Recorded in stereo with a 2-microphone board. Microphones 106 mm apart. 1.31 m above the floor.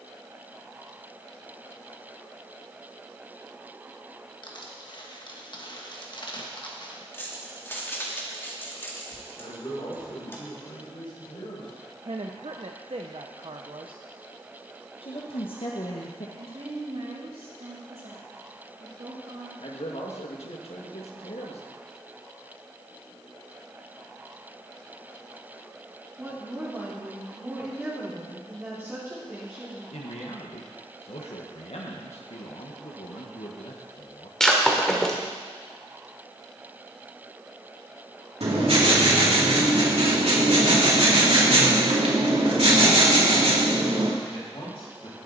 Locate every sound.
4.4 s crushing: 45° left (ahead or behind), 1.5 m
7.1 s keys jangling: 20° left (ahead or behind), 1.8 m
9.4 s a man speaking: 60° left (ahead or behind), 6 m
12.1 s a woman speaking: 55° right (ahead or behind), 0.6 m
15.0 s a woman speaking: 60° left (ahead or behind), 1.3 m
16.4 s a woman speaking: 80° right, 7 m
19.6 s a man speaking: 75° left (ahead or behind), 2 m
26.2 s a woman speaking: 25° right (ahead or behind), 4.5 m
29.9 s a man speaking: 80° left, 1.4 m
34.4 s breaking glass: 5° left (ahead or behind), 1.6 m
38.4 s writing: 75° right (ahead or behind), 3 m
44.2 s a man speaking: 55° left (ahead or behind), 5.5 m